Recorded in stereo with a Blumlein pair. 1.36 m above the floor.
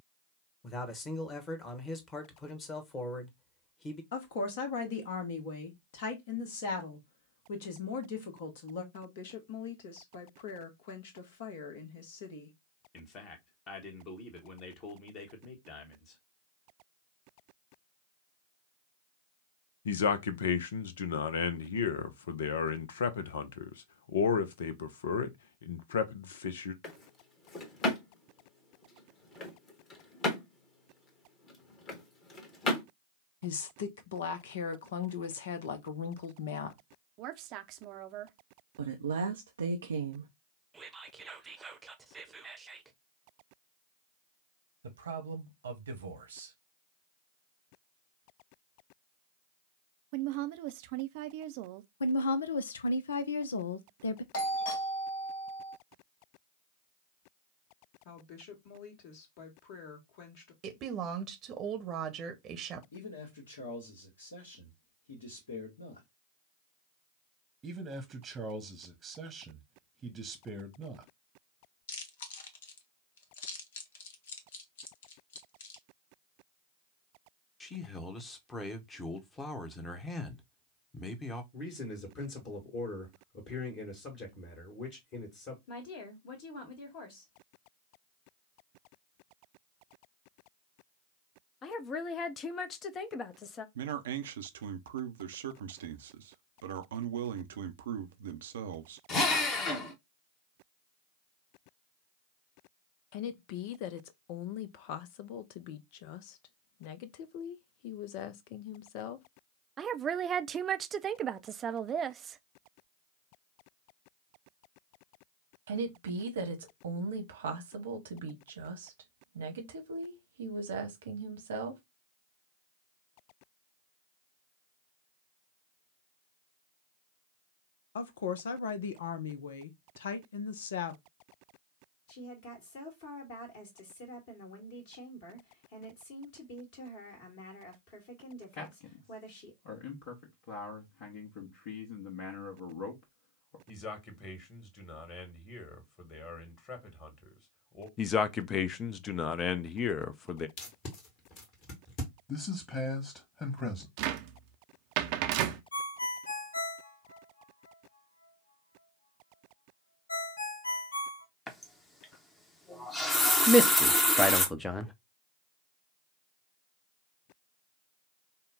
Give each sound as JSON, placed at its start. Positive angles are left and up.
{"t": 0.6, "sound": "a man speaking", "azimuth_deg": 20, "distance_m": 1.3}
{"t": 4.1, "sound": "a woman speaking", "azimuth_deg": 55, "distance_m": 1.5}
{"t": 8.9, "sound": "a woman speaking", "azimuth_deg": 55, "distance_m": 1.2}
{"t": 12.9, "sound": "a man speaking", "azimuth_deg": 30, "distance_m": 1.3}
{"t": 19.9, "sound": "a man speaking", "azimuth_deg": 60, "distance_m": 0.7}
{"t": 26.8, "sound": "a drawer", "azimuth_deg": 30, "distance_m": 1.4}
{"t": 33.4, "sound": "a woman speaking", "azimuth_deg": 60, "distance_m": 0.9}
{"t": 37.2, "sound": "a woman speaking", "azimuth_deg": -40, "distance_m": 0.7}
{"t": 38.8, "sound": "a woman speaking", "azimuth_deg": -70, "distance_m": 0.6}
{"t": 40.7, "sound": "whispering", "azimuth_deg": -10, "distance_m": 1.0}
{"t": 44.8, "sound": "a man speaking", "azimuth_deg": -70, "distance_m": 1.2}
{"t": 50.1, "sound": "a woman speaking", "azimuth_deg": -50, "distance_m": 0.6}
{"t": 52.0, "sound": "a woman speaking", "azimuth_deg": 70, "distance_m": 0.6}
{"t": 54.3, "sound": "a doorbell", "azimuth_deg": 50, "distance_m": 1.2}
{"t": 58.0, "sound": "a woman speaking", "azimuth_deg": 50, "distance_m": 1.7}
{"t": 60.6, "sound": "a woman speaking", "azimuth_deg": -35, "distance_m": 0.9}
{"t": 62.9, "sound": "a man speaking", "azimuth_deg": 70, "distance_m": 1.5}
{"t": 67.6, "sound": "a man speaking", "azimuth_deg": -20, "distance_m": 1.1}
{"t": 71.9, "sound": "chewing", "azimuth_deg": 60, "distance_m": 0.9}
{"t": 77.6, "sound": "a man speaking", "azimuth_deg": 15, "distance_m": 1.1}
{"t": 81.5, "sound": "a man speaking", "azimuth_deg": 40, "distance_m": 1.7}
{"t": 85.7, "sound": "a woman speaking", "azimuth_deg": 45, "distance_m": 1.7}
{"t": 91.6, "sound": "a woman speaking", "azimuth_deg": 25, "distance_m": 0.8}
{"t": 93.8, "sound": "a man speaking", "azimuth_deg": -60, "distance_m": 0.7}
{"t": 99.1, "sound": "a drill", "azimuth_deg": 30, "distance_m": 1.3}
{"t": 103.1, "sound": "a woman speaking", "azimuth_deg": 45, "distance_m": 0.6}
{"t": 109.8, "sound": "a woman speaking", "azimuth_deg": -25, "distance_m": 0.5}
{"t": 115.7, "sound": "a woman speaking", "azimuth_deg": -65, "distance_m": 1.2}
{"t": 128.0, "sound": "a woman speaking", "azimuth_deg": 60, "distance_m": 0.6}
{"t": 132.1, "sound": "a woman speaking", "azimuth_deg": 40, "distance_m": 1.7}
{"t": 138.5, "sound": "a man speaking", "azimuth_deg": 50, "distance_m": 1.4}
{"t": 143.7, "sound": "a man speaking", "azimuth_deg": 30, "distance_m": 1.8}
{"t": 148.0, "sound": "a man speaking", "azimuth_deg": 25, "distance_m": 0.6}
{"t": 150.6, "sound": "tape being pulled", "azimuth_deg": 35, "distance_m": 1.7}
{"t": 152.3, "sound": "a man speaking", "azimuth_deg": 20, "distance_m": 1.5}
{"t": 154.0, "sound": "a cupboard door", "azimuth_deg": -45, "distance_m": 0.7}
{"t": 155.7, "sound": "a ringtone", "azimuth_deg": 65, "distance_m": 1.1}
{"t": 161.5, "sound": "a running tap", "azimuth_deg": 10, "distance_m": 1.0}
{"t": 163.5, "sound": "a man speaking", "azimuth_deg": 5, "distance_m": 0.7}